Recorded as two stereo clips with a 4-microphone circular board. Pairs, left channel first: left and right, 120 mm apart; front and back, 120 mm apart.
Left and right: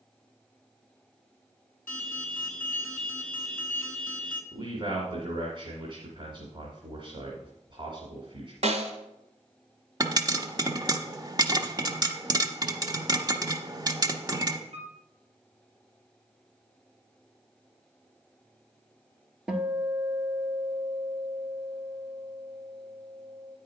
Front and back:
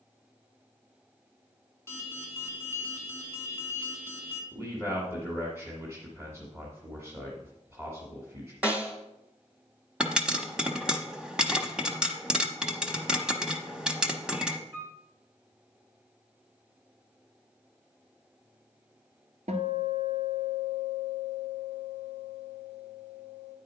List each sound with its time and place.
1.9 s an alarm: 145° left, 2 m
4.5 s a man speaking: 120° right, 1.7 m
8.6 s a snare drum: 105° right, 1.5 m
10.0 s a pop: 105° right, 0.8 m
14.7 s a piano: 115° right, 2.5 m
19.5 s a guitar: 170° right, 1.1 m